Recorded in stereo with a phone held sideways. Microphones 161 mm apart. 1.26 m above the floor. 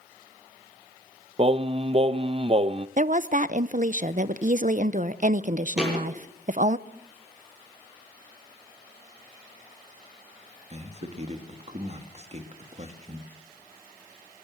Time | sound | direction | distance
1.4 | singing | 40° right (ahead or behind) | 0.6 m
3.0 | a woman speaking | 50° right (ahead or behind) | 0.7 m
5.8 | a thud | 5° right (ahead or behind) | 7.5 m
10.7 | a man speaking | 45° right (ahead or behind) | 2 m